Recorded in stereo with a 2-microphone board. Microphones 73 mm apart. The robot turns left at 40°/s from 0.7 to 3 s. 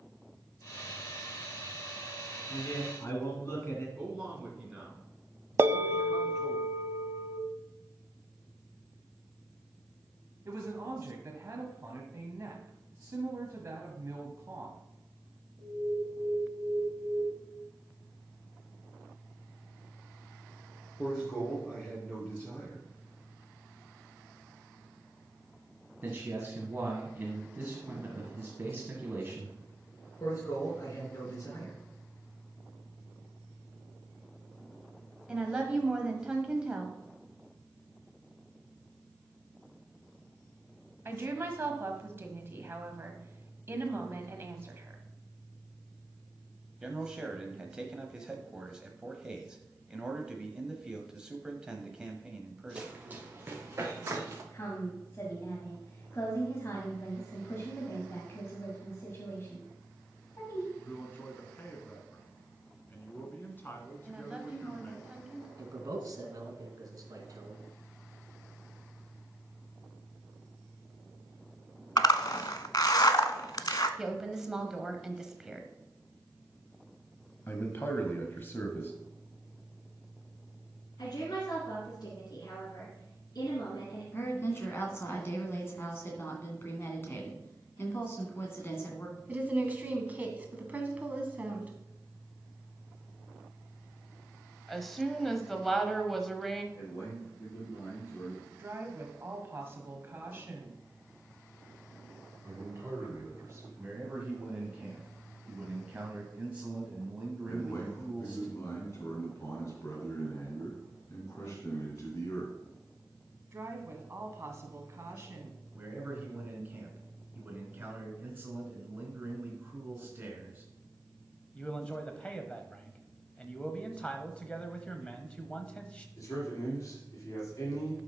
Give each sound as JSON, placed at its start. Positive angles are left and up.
{"t": 2.5, "sound": "a man speaking", "side_deg": 50, "distance_m": 2.5}
{"t": 4.0, "sound": "a man speaking", "side_deg": -10, "distance_m": 2.5}
{"t": 5.6, "sound": "a bell", "side_deg": -30, "distance_m": 0.5}
{"t": 10.4, "sound": "a man speaking", "side_deg": -40, "distance_m": 1.4}
{"t": 15.6, "sound": "an alarm", "side_deg": 20, "distance_m": 2.0}
{"t": 21.0, "sound": "a man speaking", "side_deg": 20, "distance_m": 4.5}
{"t": 26.0, "sound": "a man speaking", "side_deg": -30, "distance_m": 1.8}
{"t": 30.2, "sound": "a man speaking", "side_deg": 50, "distance_m": 4.0}
{"t": 35.3, "sound": "a woman speaking", "side_deg": -15, "distance_m": 1.2}
{"t": 41.0, "sound": "a woman speaking", "side_deg": -35, "distance_m": 1.4}
{"t": 46.8, "sound": "a man speaking", "side_deg": -10, "distance_m": 1.0}
{"t": 52.8, "sound": "running footsteps", "side_deg": -15, "distance_m": 1.8}
{"t": 54.5, "sound": "a woman speaking", "side_deg": 35, "distance_m": 1.8}
{"t": 60.8, "sound": "a man speaking", "side_deg": 30, "distance_m": 1.9}
{"t": 64.0, "sound": "a woman speaking", "side_deg": -15, "distance_m": 1.5}
{"t": 65.6, "sound": "a man speaking", "side_deg": -55, "distance_m": 2.0}
{"t": 72.0, "sound": "a zipper", "side_deg": 65, "distance_m": 0.6}
{"t": 74.0, "sound": "a woman speaking", "side_deg": -10, "distance_m": 1.1}
{"t": 77.5, "sound": "a man speaking", "side_deg": 30, "distance_m": 1.1}
{"t": 81.0, "sound": "a woman speaking", "side_deg": 70, "distance_m": 2.5}
{"t": 84.1, "sound": "a woman speaking", "side_deg": 35, "distance_m": 2.5}
{"t": 89.3, "sound": "a woman speaking", "side_deg": -20, "distance_m": 1.7}
{"t": 94.7, "sound": "a woman speaking", "side_deg": 0, "distance_m": 1.0}
{"t": 96.7, "sound": "a man speaking", "side_deg": 45, "distance_m": 4.0}
{"t": 98.6, "sound": "a woman speaking", "side_deg": -35, "distance_m": 1.8}
{"t": 102.4, "sound": "a man speaking", "side_deg": -40, "distance_m": 4.5}
{"t": 103.8, "sound": "a man speaking", "side_deg": -20, "distance_m": 1.6}
{"t": 107.5, "sound": "a man speaking", "side_deg": 40, "distance_m": 2.5}
{"t": 113.5, "sound": "a woman speaking", "side_deg": -40, "distance_m": 1.6}
{"t": 115.7, "sound": "a man speaking", "side_deg": -30, "distance_m": 3.0}
{"t": 121.5, "sound": "a man speaking", "side_deg": 15, "distance_m": 0.9}
{"t": 126.2, "sound": "a man speaking", "side_deg": 50, "distance_m": 4.5}